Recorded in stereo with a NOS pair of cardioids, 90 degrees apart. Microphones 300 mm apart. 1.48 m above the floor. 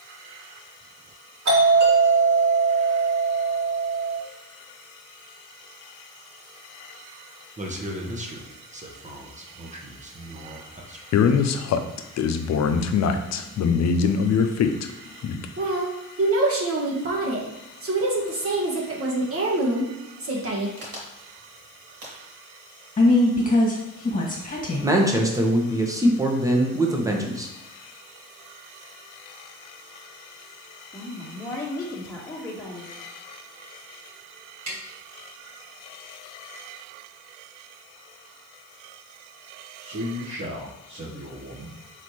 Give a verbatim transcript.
Let's hear the history, said Franz, motioning Nora. Here in this hut is born tonight the maiden of your fate. Well, you know she only bought it, so it isn't the same as if it was an heirloom, said Dieter. I mean, because he wants petting. Manchester would be a seaport then with a vengeance. Then one morning we can tell everybody. So you shall, said the old woman.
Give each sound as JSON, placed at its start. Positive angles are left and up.
{"t": 1.4, "sound": "a doorbell", "azimuth_deg": -60, "distance_m": 2.5}
{"t": 7.6, "sound": "a man speaking", "azimuth_deg": -25, "distance_m": 1.0}
{"t": 11.1, "sound": "a man speaking", "azimuth_deg": 55, "distance_m": 0.6}
{"t": 15.6, "sound": "a woman speaking", "azimuth_deg": -45, "distance_m": 1.4}
{"t": 20.8, "sound": "a crack", "azimuth_deg": -45, "distance_m": 2.5}
{"t": 23.0, "sound": "a woman speaking", "azimuth_deg": 25, "distance_m": 1.9}
{"t": 24.8, "sound": "a man speaking", "azimuth_deg": -10, "distance_m": 1.0}
{"t": 30.9, "sound": "a woman speaking", "azimuth_deg": 10, "distance_m": 1.5}
{"t": 34.7, "sound": "tapping", "azimuth_deg": -55, "distance_m": 1.8}
{"t": 39.8, "sound": "a man speaking", "azimuth_deg": -55, "distance_m": 1.4}